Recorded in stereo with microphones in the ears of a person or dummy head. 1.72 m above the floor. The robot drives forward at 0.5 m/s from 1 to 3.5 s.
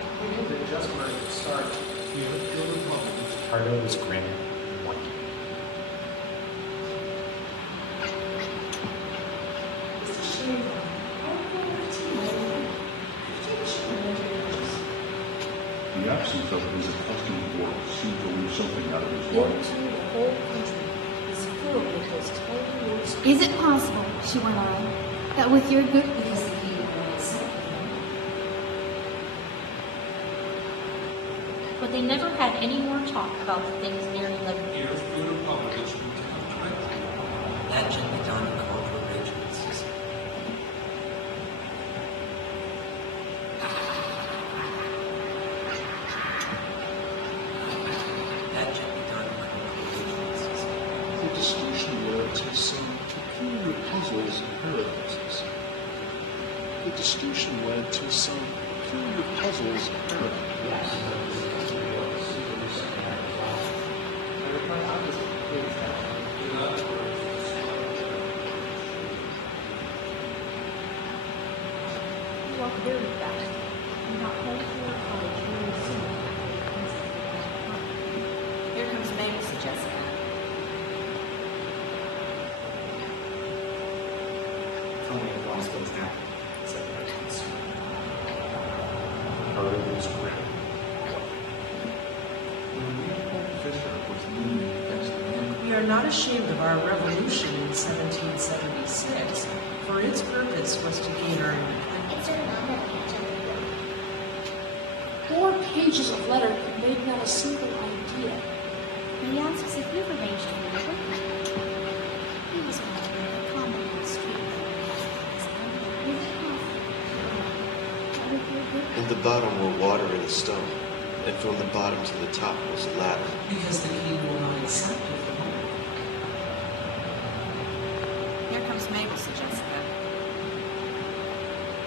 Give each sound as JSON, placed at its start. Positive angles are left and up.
{"t": 0.2, "sound": "a man speaking", "side_deg": 20, "distance_m": 5.5}
{"t": 2.1, "sound": "a man speaking", "side_deg": -80, "distance_m": 0.9}
{"t": 3.5, "sound": "a man speaking", "side_deg": 65, "distance_m": 1.7}
{"t": 10.0, "sound": "a woman speaking", "side_deg": -50, "distance_m": 4.5}
{"t": 15.9, "sound": "a man speaking", "side_deg": -35, "distance_m": 0.9}
{"t": 19.3, "sound": "a woman speaking", "side_deg": -25, "distance_m": 0.8}
{"t": 23.2, "sound": "a woman speaking", "side_deg": -55, "distance_m": 0.6}
{"t": 26.1, "sound": "a woman speaking", "side_deg": -60, "distance_m": 4.5}
{"t": 31.8, "sound": "a woman speaking", "side_deg": 5, "distance_m": 1.4}
{"t": 34.7, "sound": "a man speaking", "side_deg": -65, "distance_m": 3.5}
{"t": 37.7, "sound": "a man speaking", "side_deg": -70, "distance_m": 2.5}
{"t": 43.6, "sound": "laughter", "side_deg": -65, "distance_m": 4.5}
{"t": 48.5, "sound": "a man speaking", "side_deg": -75, "distance_m": 1.9}
{"t": 51.2, "sound": "a man speaking", "side_deg": -55, "distance_m": 1.1}
{"t": 56.8, "sound": "a man speaking", "side_deg": 55, "distance_m": 0.6}
{"t": 60.6, "sound": "a man speaking", "side_deg": -20, "distance_m": 3.0}
{"t": 64.4, "sound": "a man speaking", "side_deg": 35, "distance_m": 1.1}
{"t": 66.3, "sound": "a man speaking", "side_deg": -25, "distance_m": 5.0}
{"t": 72.5, "sound": "a woman speaking", "side_deg": -5, "distance_m": 0.7}
{"t": 78.7, "sound": "a woman speaking", "side_deg": 25, "distance_m": 2.5}
{"t": 85.0, "sound": "a man speaking", "side_deg": 45, "distance_m": 4.0}
{"t": 89.5, "sound": "a man speaking", "side_deg": -5, "distance_m": 4.0}
{"t": 92.8, "sound": "a man speaking", "side_deg": 15, "distance_m": 2.0}
{"t": 95.6, "sound": "a woman speaking", "side_deg": -65, "distance_m": 1.4}
{"t": 102.1, "sound": "a woman speaking", "side_deg": -25, "distance_m": 4.5}
{"t": 105.3, "sound": "a woman speaking", "side_deg": -50, "distance_m": 0.9}
{"t": 109.2, "sound": "a woman speaking", "side_deg": 50, "distance_m": 1.6}
{"t": 112.5, "sound": "a woman speaking", "side_deg": 75, "distance_m": 1.4}
{"t": 116.0, "sound": "a woman speaking", "side_deg": -55, "distance_m": 1.0}
{"t": 118.9, "sound": "a man speaking", "side_deg": 45, "distance_m": 0.9}
{"t": 123.4, "sound": "a woman speaking", "side_deg": -60, "distance_m": 6.5}
{"t": 128.5, "sound": "a woman speaking", "side_deg": -70, "distance_m": 0.6}